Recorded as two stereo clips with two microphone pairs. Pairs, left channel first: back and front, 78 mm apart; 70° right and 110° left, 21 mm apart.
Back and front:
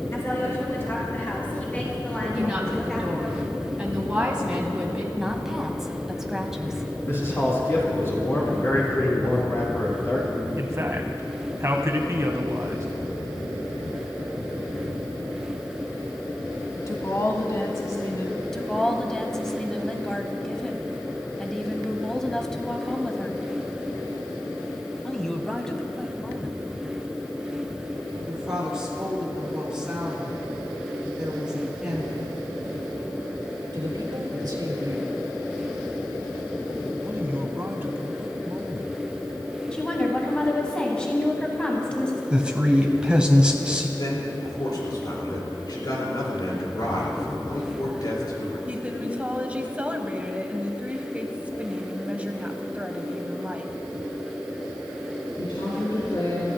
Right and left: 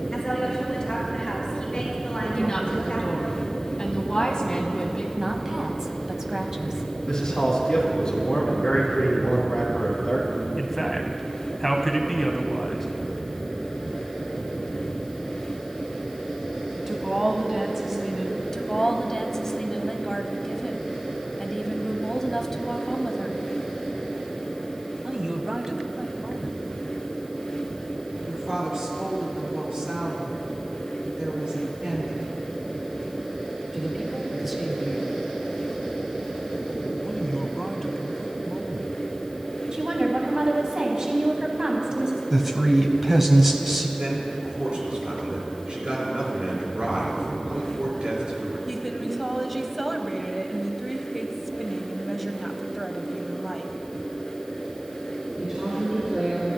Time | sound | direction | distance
0.1 | a woman speaking | 125° right | 4 m
2.3 | a woman speaking | 65° right | 1.5 m
5.1 | a woman speaking | 75° left | 1.5 m
7.1 | a man speaking | 125° right | 4.5 m
10.6 | a man speaking | 5° left | 1.3 m
16.8 | a woman speaking | 175° left | 1.2 m
18.4 | a woman speaking | 100° right | 1.0 m
25.0 | a man speaking | 100° left | 1.3 m
28.3 | a woman speaking | 80° left | 5 m
33.7 | a man speaking | 35° left | 4 m
37.0 | a man speaking | 25° right | 1.3 m
39.7 | a woman speaking | 110° left | 1.6 m
42.3 | a man speaking | 55° left | 1.0 m
44.0 | a man speaking | 150° left | 4.5 m
48.7 | a woman speaking | 20° left | 1.2 m
55.4 | a woman speaking | straight behind | 4 m